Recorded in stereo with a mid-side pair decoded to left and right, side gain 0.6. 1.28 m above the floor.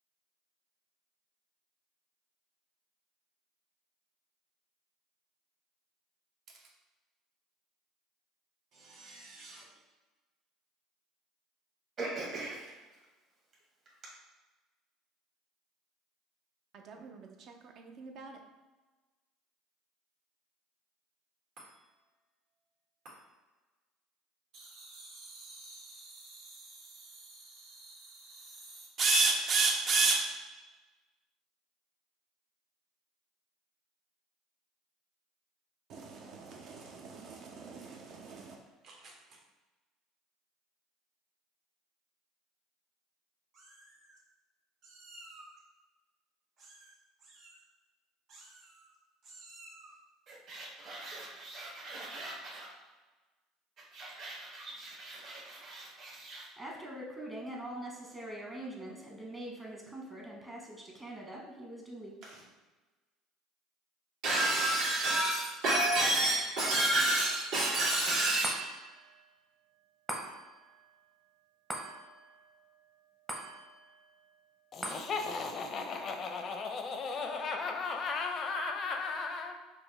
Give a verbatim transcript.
I don't remember the check or anything about it. After recruiting and all necessary arrangements had been made for his comfort and passage to Canada, he was duly...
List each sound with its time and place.
6.5 s a camera shutter: 50° right, 0.7 m
8.7 s a zipper: 60° right, 1.6 m
12.0 s throat clearing: 40° right, 1.4 m
16.7 s a woman speaking: 55° right, 0.6 m
21.6 s a chime: 60° right, 1.6 m
24.5 s laughter: 65° right, 1.6 m
29.0 s a drill: 40° right, 0.6 m
35.9 s boiling: 55° right, 0.6 m
38.7 s tearing paper: 45° right, 0.9 m
43.5 s a cat meowing: 60° right, 1.7 m
50.3 s a squeak: 55° right, 1.6 m
56.6 s a woman speaking: 15° right, 1.0 m
62.2 s chewing: 65° right, 1.3 m
64.2 s breaking glass: 70° right, 1.7 m
68.4 s a chime: 10° right, 0.8 m
74.7 s laughter: 45° left, 0.6 m